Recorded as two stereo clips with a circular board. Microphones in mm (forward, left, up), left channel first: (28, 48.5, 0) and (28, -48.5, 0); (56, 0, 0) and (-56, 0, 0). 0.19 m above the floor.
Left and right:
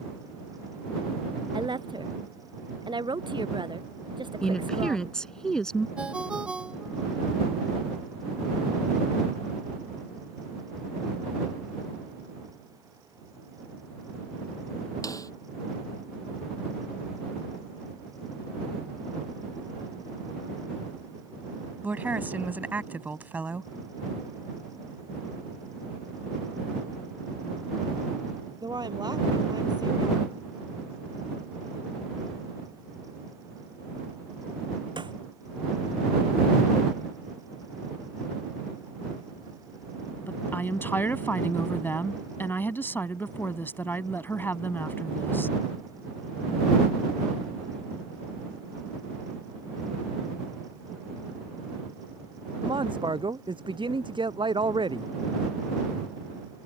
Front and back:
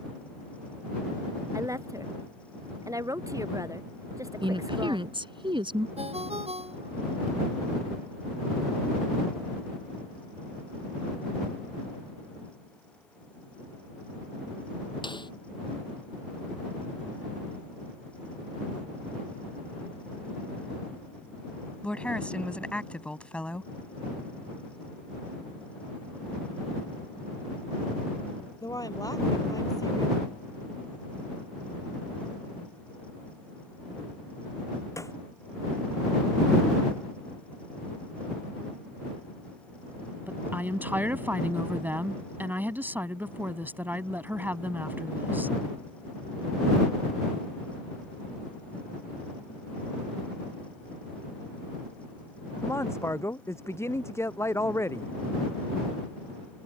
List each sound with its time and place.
1.5 s a woman speaking: 120° right
4.4 s a woman speaking: 170° left
6.0 s a ringtone: 170° right
15.0 s a snare drum: 40° left
21.8 s a woman speaking: 60° right
28.6 s a woman speaking: 50° right
35.0 s a snare drum: 60° right
40.3 s a woman speaking: 130° left
52.6 s a man speaking: 65° right